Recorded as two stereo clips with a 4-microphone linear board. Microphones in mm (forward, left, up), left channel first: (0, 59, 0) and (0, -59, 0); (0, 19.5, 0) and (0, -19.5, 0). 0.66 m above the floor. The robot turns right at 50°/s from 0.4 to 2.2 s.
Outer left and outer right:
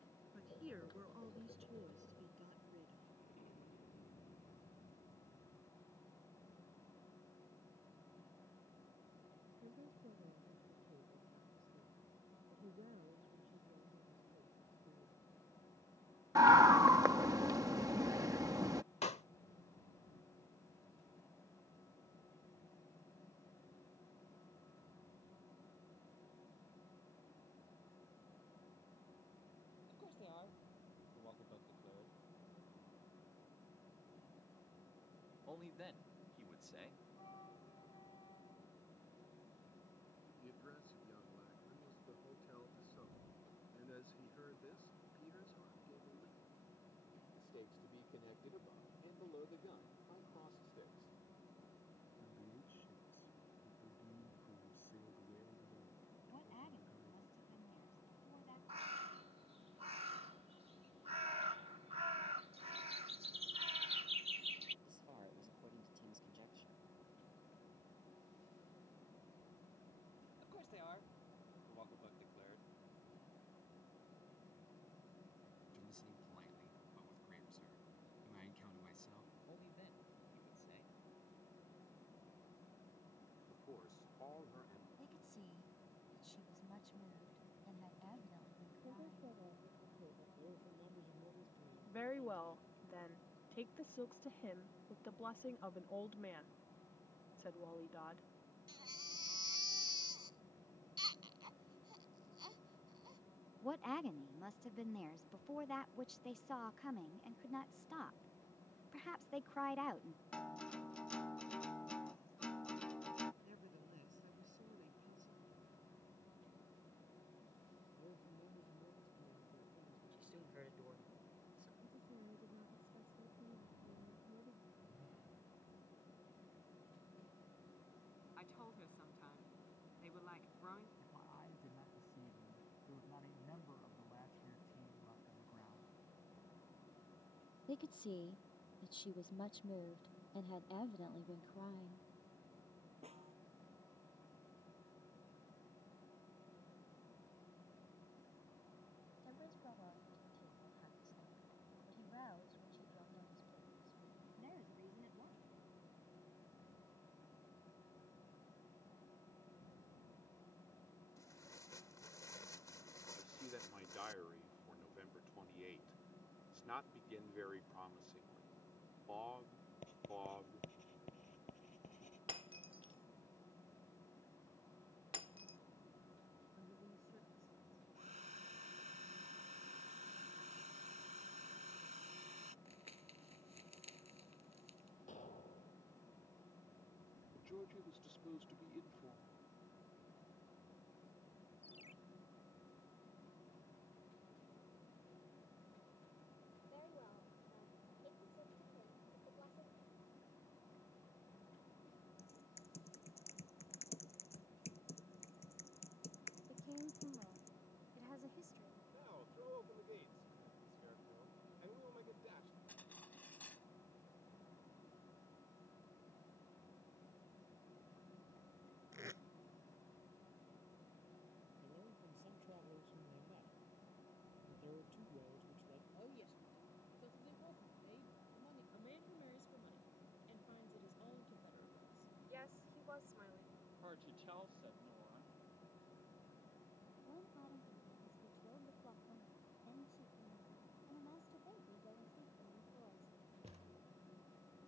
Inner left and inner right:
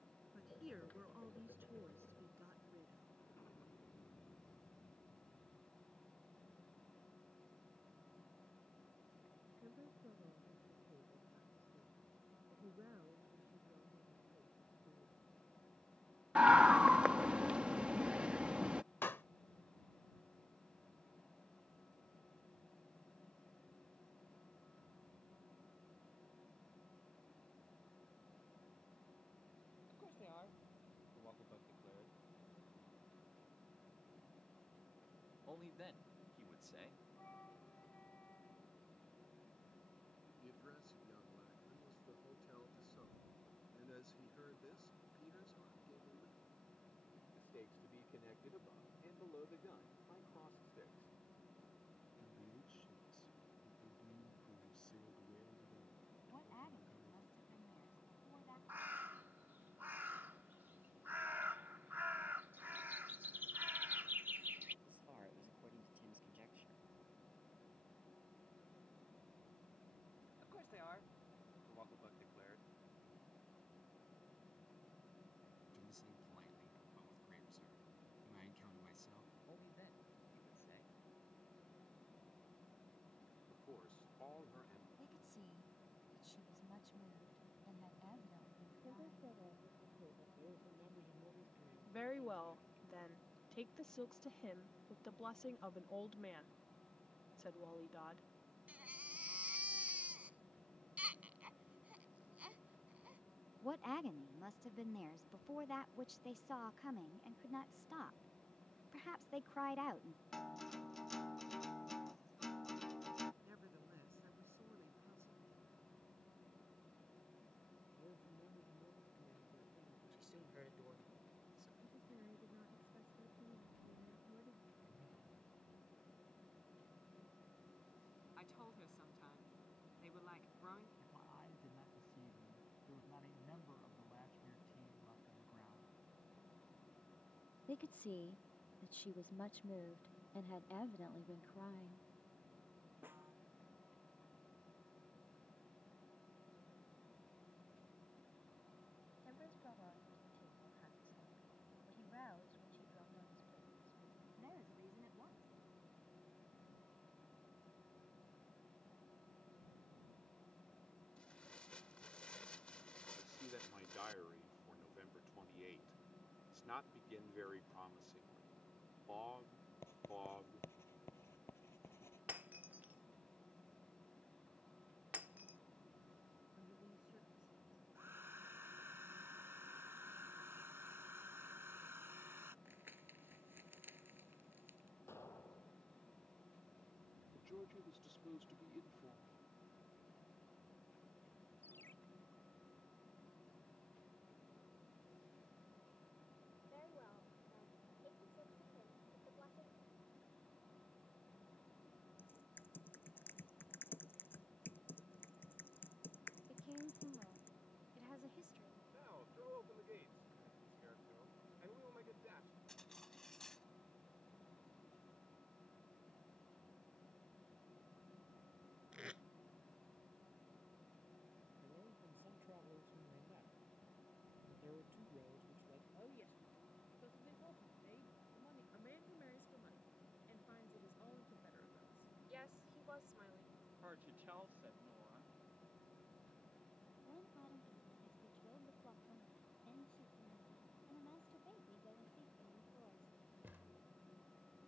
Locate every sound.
0.3 s a woman speaking: 175° left; by 3.1 s 95° right
3.2 s an explosion: 80° left
9.6 s a woman speaking: 75° right (ahead or behind)
16.4 s a scream: 25° right (ahead or behind)
19.0 s a pop: 60° left (ahead or behind)
29.9 s a man speaking: 45° left (ahead or behind)
35.5 s a man speaking: centre (ahead or behind)
37.1 s a flute: 45° left (ahead or behind)
40.4 s a man speaking: 10° left (ahead or behind)
47.3 s a man speaking: 50° left (ahead or behind)
52.2 s a man speaking: 15° left (ahead or behind)
56.3 s a woman speaking: 65° left (ahead or behind)
58.7 s a bird: 50° right (ahead or behind)
64.8 s a man speaking: 40° right (ahead or behind)
70.4 s a man speaking: 55° left (ahead or behind)
75.7 s a man speaking: 5° left (ahead or behind)
79.5 s a man speaking: 70° left (ahead or behind)
83.5 s a man speaking: 30° left (ahead or behind)
85.0 s a woman speaking: centre (ahead or behind)
88.8 s a woman speaking: 50° right (ahead or behind)
90.4 s a man speaking: 40° right (ahead or behind)
91.9 s a woman speaking: 15° left (ahead or behind)
98.7 s a baby crying: 35° right (ahead or behind)
103.6 s a woman speaking: 5° left (ahead or behind)
110.3 s a guitar: 10° left (ahead or behind)
113.4 s a woman speaking: 85° right
118.0 s a man speaking: 40° left (ahead or behind)
120.1 s a man speaking: 10° right (ahead or behind)
121.8 s a woman speaking: 45° right (ahead or behind)
124.7 s a whoosh: 10° right (ahead or behind)
128.4 s a woman speaking: 10° left (ahead or behind)
131.0 s a man speaking: 25° left (ahead or behind)
137.7 s a woman speaking: 40° left (ahead or behind)
143.0 s a snare drum: 55° right (ahead or behind)
149.2 s a woman speaking: 35° left (ahead or behind)
154.4 s a woman speaking: 80° right
161.2 s tearing paper: 25° left (ahead or behind)
163.2 s a man speaking: 10° right (ahead or behind)
169.8 s writing: 85° left
172.3 s breaking glass: 45° right (ahead or behind)
176.5 s a woman speaking: 25° right (ahead or behind)
177.9 s a hair dryer: 70° right (ahead or behind)
182.7 s crumpling: 55° right (ahead or behind)
185.1 s an explosion: 85° left
187.3 s a woman speaking: 5° left (ahead or behind)
191.6 s a ringtone: 55° left (ahead or behind)
196.6 s a woman speaking: 50° left (ahead or behind)
202.2 s typing on a keyboard: 55° left (ahead or behind)
206.5 s a woman speaking: 25° right (ahead or behind)
208.9 s a man speaking: 55° right (ahead or behind)
212.7 s cutlery clinking: 15° left (ahead or behind)
218.9 s tape being pulled: 25° right (ahead or behind)
221.6 s a man speaking: 55° right (ahead or behind)
225.9 s a woman speaking: 45° left (ahead or behind)
228.7 s a woman speaking: 55° left (ahead or behind)
232.3 s a woman speaking: 20° right (ahead or behind)
233.8 s a woman speaking: 45° right (ahead or behind)
237.1 s a woman speaking: 25° left (ahead or behind)
243.4 s a thud: 55° right (ahead or behind)